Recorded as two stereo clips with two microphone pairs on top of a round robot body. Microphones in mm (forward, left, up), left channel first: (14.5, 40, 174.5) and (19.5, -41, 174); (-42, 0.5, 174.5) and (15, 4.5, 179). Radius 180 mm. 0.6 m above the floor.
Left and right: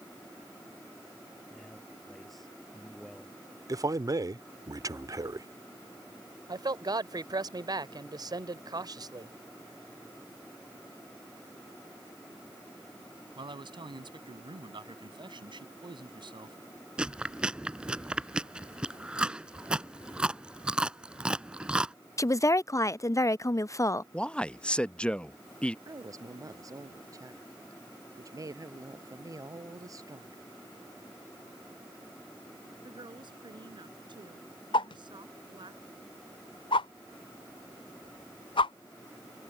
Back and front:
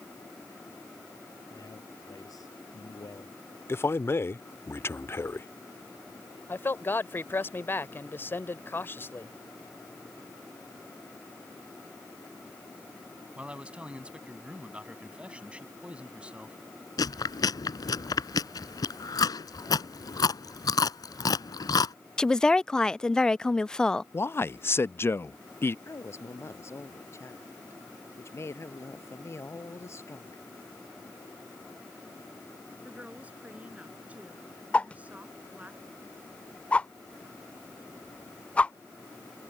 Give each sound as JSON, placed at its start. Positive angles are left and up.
{"t": 1.5, "sound": "a man speaking", "azimuth_deg": 180}
{"t": 3.7, "sound": "a man speaking", "azimuth_deg": -130}
{"t": 6.5, "sound": "a man speaking", "azimuth_deg": -125}
{"t": 13.3, "sound": "a man speaking", "azimuth_deg": -65}
{"t": 17.0, "sound": "chewing", "azimuth_deg": -165}
{"t": 22.2, "sound": "a woman speaking", "azimuth_deg": 120}
{"t": 24.1, "sound": "a man speaking", "azimuth_deg": 165}
{"t": 25.9, "sound": "a woman speaking", "azimuth_deg": -135}
{"t": 32.8, "sound": "a woman speaking", "azimuth_deg": -60}
{"t": 34.7, "sound": "a whoosh", "azimuth_deg": 115}